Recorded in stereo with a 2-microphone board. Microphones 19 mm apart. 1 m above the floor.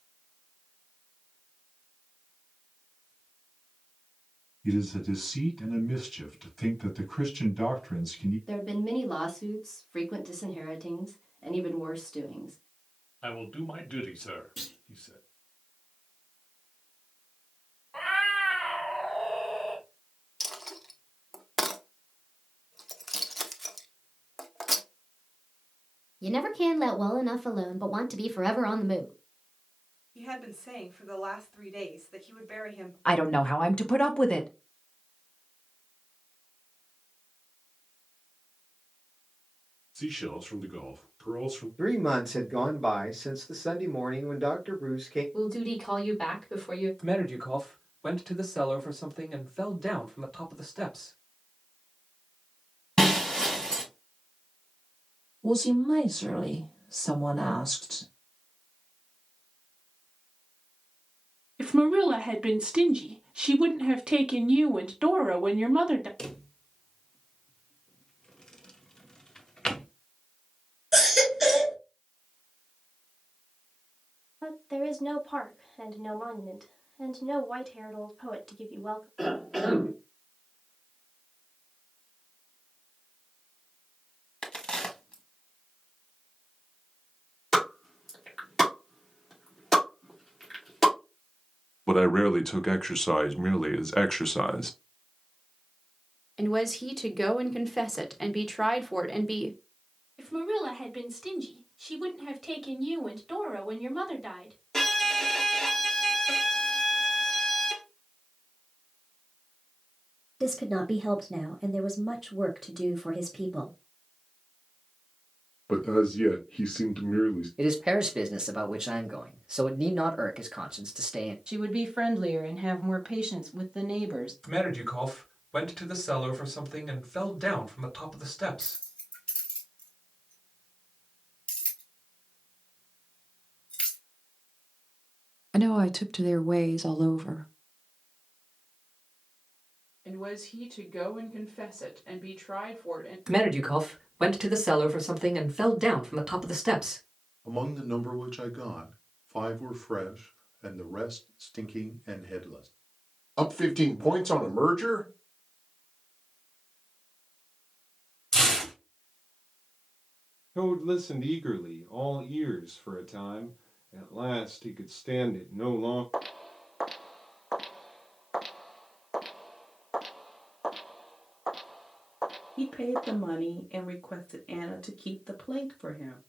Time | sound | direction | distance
4.6 | a man speaking | 10° left (ahead or behind) | 3.5 m
8.5 | a woman speaking | 20° left (ahead or behind) | 1.9 m
13.2 | a man speaking | 55° left (ahead or behind) | 1.3 m
14.6 | a clunk | 5° left (ahead or behind) | 2 m
17.9 | a cat meowing | 45° left (ahead or behind) | 2 m
20.4 | a dropped coin | 10° left (ahead or behind) | 0.5 m
26.2 | a woman speaking | centre (ahead or behind) | 0.8 m
30.1 | a woman speaking | centre (ahead or behind) | 3.5 m
33.0 | a woman speaking | 50° left (ahead or behind) | 0.7 m
40.0 | a man speaking | 5° left (ahead or behind) | 3 m
41.8 | a man speaking | centre (ahead or behind) | 3 m
45.3 | a woman speaking | 25° left (ahead or behind) | 2.5 m
47.0 | a man speaking | 15° left (ahead or behind) | 2.5 m
53.0 | breaking glass | 35° left (ahead or behind) | 2.5 m
55.4 | a woman speaking | 15° left (ahead or behind) | 2.5 m
61.6 | a woman speaking | 65° right (ahead or behind) | 0.9 m
66.2 | a drawer | 50° left (ahead or behind) | 0.7 m
70.9 | a baby crying | 5° right (ahead or behind) | 2.5 m
74.4 | a woman speaking | 10° left (ahead or behind) | 1.8 m
79.2 | a cough | 15° left (ahead or behind) | 2.5 m
84.4 | a crack | 50° left (ahead or behind) | 1.3 m
87.5 | a pop | 10° left (ahead or behind) | 2.5 m
91.9 | a man speaking | 20° left (ahead or behind) | 0.5 m
96.4 | a woman speaking | centre (ahead or behind) | 0.9 m
100.2 | a woman speaking | centre (ahead or behind) | 2 m
104.7 | a violin | 20° left (ahead or behind) | 1.0 m
110.4 | a woman speaking | 5° right (ahead or behind) | 0.7 m
115.7 | a man speaking | 55° left (ahead or behind) | 0.7 m
117.6 | a man speaking | 45° right (ahead or behind) | 0.8 m
121.5 | a woman speaking | 55° right (ahead or behind) | 1.1 m
124.4 | a man speaking | 30° left (ahead or behind) | 4 m
128.6 | keys jangling | 85° left | 1.1 m
135.5 | a woman speaking | 5° right (ahead or behind) | 0.5 m
140.1 | a woman speaking | 45° left (ahead or behind) | 1.6 m
143.3 | a man speaking | 30° right (ahead or behind) | 1.5 m
147.4 | a man speaking | 10° right (ahead or behind) | 1.1 m
153.4 | a man speaking | 15° left (ahead or behind) | 1.0 m
158.3 | tearing paper | 35° left (ahead or behind) | 2.5 m
160.6 | a man speaking | centre (ahead or behind) | 0.6 m
166.1 | footsteps | 20° left (ahead or behind) | 1.3 m
172.6 | a woman speaking | 60° left (ahead or behind) | 0.9 m